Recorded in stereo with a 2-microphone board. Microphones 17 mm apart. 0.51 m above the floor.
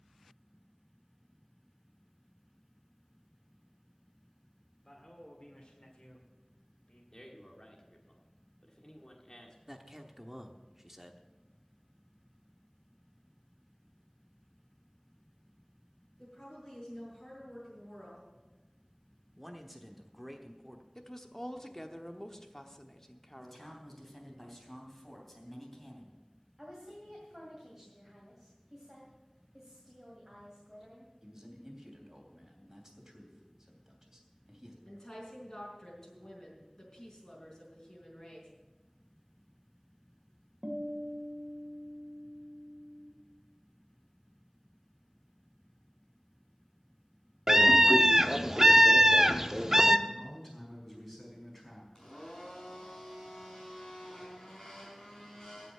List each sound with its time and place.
4.8 s a man speaking: 35° left (ahead or behind), 1.7 m; by 7.0 s 55° left (ahead or behind), 3 m
7.1 s a man speaking: 30° left (ahead or behind), 1.6 m
9.7 s a man speaking: 20° right (ahead or behind), 1.0 m
16.2 s a woman speaking: 15° left (ahead or behind), 6.5 m
19.4 s a man speaking: 5° right (ahead or behind), 1.0 m
20.9 s a woman speaking: 20° left (ahead or behind), 1.0 m
23.4 s a man speaking: 5° left (ahead or behind), 3 m
26.6 s a woman speaking: 10° right (ahead or behind), 2.5 m
31.2 s a man speaking: 25° right (ahead or behind), 3 m
34.9 s a woman speaking: 30° left (ahead or behind), 4.5 m
40.6 s a guitar: 55° right (ahead or behind), 1.9 m
47.5 s a scream: 30° right (ahead or behind), 0.7 m
50.1 s a man speaking: 10° left (ahead or behind), 5 m
52.0 s a blender: 40° left (ahead or behind), 5 m